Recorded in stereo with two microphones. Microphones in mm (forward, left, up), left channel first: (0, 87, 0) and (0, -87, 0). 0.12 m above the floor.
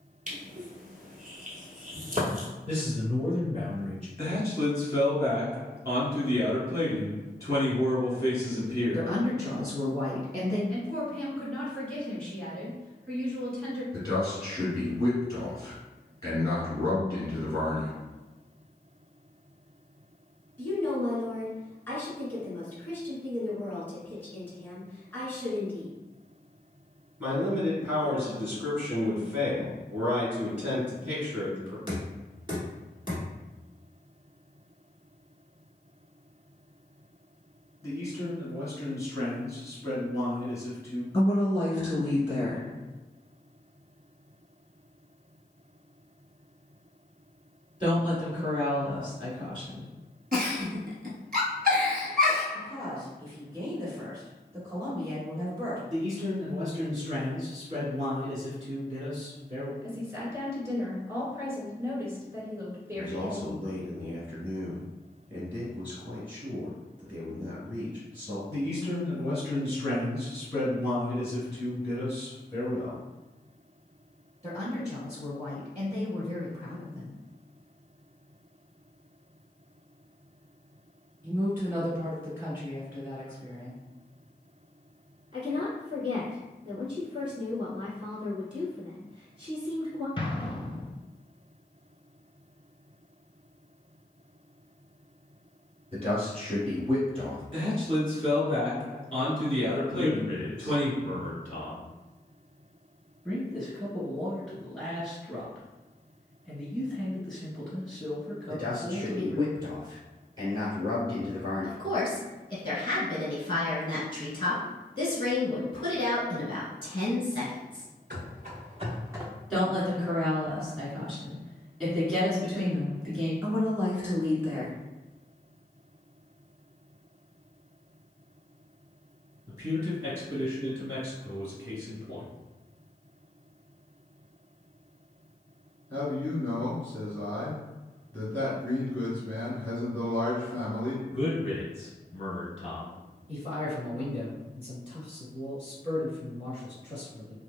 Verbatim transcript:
This is the northern boundary. The hatchlets fell back onto the outer plating. Twenty horrible faces appeared. Their underjaws were white, and they... And poor Pam could not forget him, she added. Her usual tender... The dust should be whipped off, and not rubbed into the Varney. You know, my lord, I should think it the most Christian thing in the world to pitch into him. I should indeed. My limited powers of description would fail, were I to attempt a picture of the... The eastern and western strands spread wide as if to... And what a life to lead there. Don't let them corral us, I caution. Because if you gain the first, the Colombian will have birth. The eastern and western strands spread wide as if to bid us farewell. As he sat down to dinner, all present noticed that he looked very ill. It was also late in the afternoon, and Dick was quite sure they would not reach Salt. The eastern and western strands spread wide as if to bid us farewell. Their underjaws were white, and they were very proud of them. He moved to another part of the country after that experience. I cannot forget that when she first knew what my father would do for them, she seemed quite... The dust should be whipped off. The hatchlets fell back onto the outer plating. Twenty murmured Tom. Bring this cup of water to the last drop. And the youth handed the simpleton a silver cup. The dust should be whipped off, and not rubbed into the Varney. Of course, if there had been any fire in that treetop, this rain would put it out in about ten seconds. Don't let them corral us, I caution. If they get us between them, the game... I want a life to lead there. The punitive expedition into Mexico was a case in point. How do you know, says I, that that green goods man hasn't a large family? Good riddance, murmured Tom. He fired from a window, and some tufts of wool spurted from the marshal's trustworthy.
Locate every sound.
0.3 s crushing: 50° right (ahead or behind), 0.9 m
2.7 s a man speaking: 35° right (ahead or behind), 2.0 m
4.2 s a man speaking: 20° left (ahead or behind), 1.6 m
8.9 s a woman speaking: 20° left (ahead or behind), 1.3 m
10.7 s a woman speaking: 5° left (ahead or behind), 1.2 m
13.9 s a man speaking: 20° left (ahead or behind), 1.3 m
20.6 s a woman speaking: 10° left (ahead or behind), 1.2 m
27.2 s a man speaking: 10° right (ahead or behind), 1.7 m
31.9 s knocking: 25° right (ahead or behind), 1.2 m
37.8 s a man speaking: 20° left (ahead or behind), 1.2 m
41.1 s a woman speaking: 25° left (ahead or behind), 1.7 m
47.8 s a woman speaking: 30° right (ahead or behind), 1.6 m
50.3 s a giggle: 60° right (ahead or behind), 0.8 m
52.5 s a woman speaking: 15° right (ahead or behind), 1.2 m
55.9 s a man speaking: 30° right (ahead or behind), 1.9 m
59.8 s a woman speaking: 15° right (ahead or behind), 1.2 m
62.9 s a man speaking: 10° right (ahead or behind), 1.9 m
68.5 s a man speaking: 15° left (ahead or behind), 1.6 m
74.4 s a woman speaking: 40° right (ahead or behind), 1.7 m
81.2 s a woman speaking: 15° right (ahead or behind), 1.6 m
85.3 s a woman speaking: 30° right (ahead or behind), 1.3 m
90.2 s an explosion: 30° left (ahead or behind), 0.6 m
95.9 s a man speaking: 35° right (ahead or behind), 1.5 m
97.5 s a man speaking: 30° right (ahead or behind), 1.8 m
99.9 s a man speaking: 25° left (ahead or behind), 1.1 m
103.2 s a man speaking: 5° left (ahead or behind), 1.7 m
108.5 s a man speaking: 20° right (ahead or behind), 1.7 m
111.6 s a woman speaking: 30° left (ahead or behind), 1.4 m
118.1 s running footsteps: 65° right (ahead or behind), 0.8 m; by 119.3 s 5° right (ahead or behind), 0.7 m
119.5 s a woman speaking: centre (ahead or behind), 1.6 m
123.4 s a woman speaking: 15° right (ahead or behind), 1.1 m
129.5 s a man speaking: 15° right (ahead or behind), 1.9 m
135.9 s a man speaking: 10° left (ahead or behind), 1.5 m
141.1 s a man speaking: 35° left (ahead or behind), 1.2 m
143.3 s a man speaking: 35° right (ahead or behind), 1.9 m